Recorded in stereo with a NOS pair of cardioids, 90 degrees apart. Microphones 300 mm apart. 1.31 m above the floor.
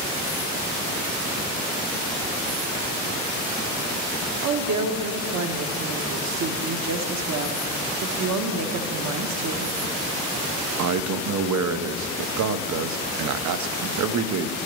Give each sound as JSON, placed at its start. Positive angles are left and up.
{"t": 4.4, "sound": "a woman speaking", "azimuth_deg": -65, "distance_m": 1.0}
{"t": 10.8, "sound": "a man speaking", "azimuth_deg": -70, "distance_m": 0.6}